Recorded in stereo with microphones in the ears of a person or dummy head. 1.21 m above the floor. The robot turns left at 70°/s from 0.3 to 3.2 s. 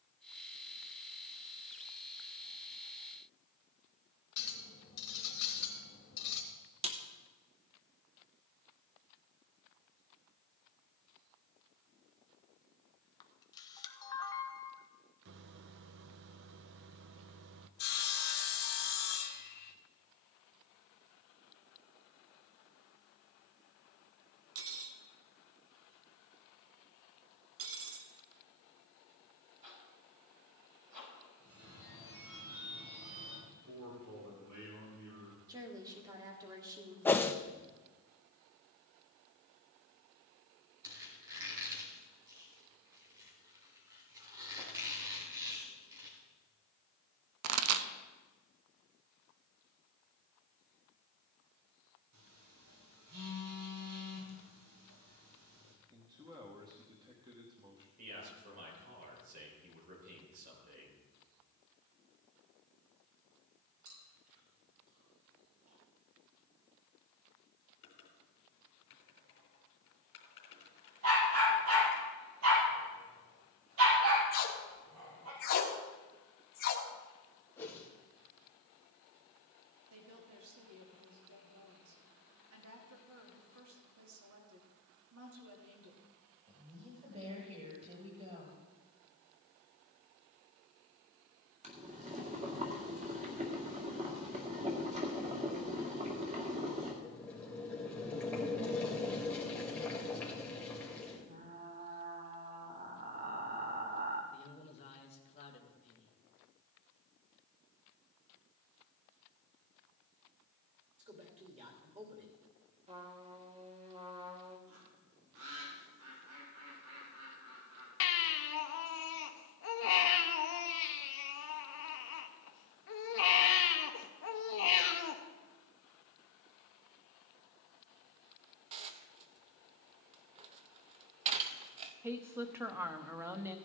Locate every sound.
4.4 s a clink: 65° left (ahead or behind), 3 m
6.8 s a snare drum: 25° right (ahead or behind), 0.8 m
13.2 s a camera shutter: 20° left (ahead or behind), 0.8 m
15.2 s a microwave: 55° right (ahead or behind), 0.5 m
17.8 s sawing: 50° left (ahead or behind), 1.6 m
24.6 s cutlery clinking: 65° right (ahead or behind), 1.4 m
29.6 s a zipper: 35° right (ahead or behind), 5.5 m
31.4 s a phone ringing: 80° right, 7.5 m
33.5 s a man speaking: 85° right, 4 m
35.5 s a woman speaking: 15° right (ahead or behind), 2 m
37.0 s a whoosh: 10° left (ahead or behind), 0.6 m
40.8 s a squeak: 15° right (ahead or behind), 2.5 m
47.4 s a pop: 75° right (ahead or behind), 0.8 m
52.1 s a phone buzzing: 80° right, 3 m
55.9 s a man speaking: 20° right (ahead or behind), 1.2 m
58.0 s a man speaking: 40° right (ahead or behind), 4 m
63.9 s chewing: 40° right (ahead or behind), 7.5 m
67.8 s typing on a keyboard: 60° left (ahead or behind), 3.5 m
71.0 s a dog barking: 75° right (ahead or behind), 7 m
74.3 s tape being pulled: 45° left (ahead or behind), 1.7 m
77.6 s a whoosh: 15° left (ahead or behind), 2.0 m
79.9 s a woman speaking: 75° right (ahead or behind), 2.5 m
86.5 s a woman speaking: 35° right (ahead or behind), 6.5 m
91.6 s boiling: 35° right (ahead or behind), 2.0 m
97.0 s boiling: 10° left (ahead or behind), 2.5 m
101.3 s frying: 45° right (ahead or behind), 1.4 m
104.3 s a man speaking: 30° left (ahead or behind), 1.6 m
111.0 s a man speaking: 35° right (ahead or behind), 3 m
112.9 s a trumpet: 35° right (ahead or behind), 1.7 m
114.7 s a bird: 70° right (ahead or behind), 4 m
118.0 s a baby crying: 65° left (ahead or behind), 1.0 m
128.7 s dishes clattering: 30° right (ahead or behind), 0.5 m
132.0 s a woman speaking: 15° right (ahead or behind), 1.0 m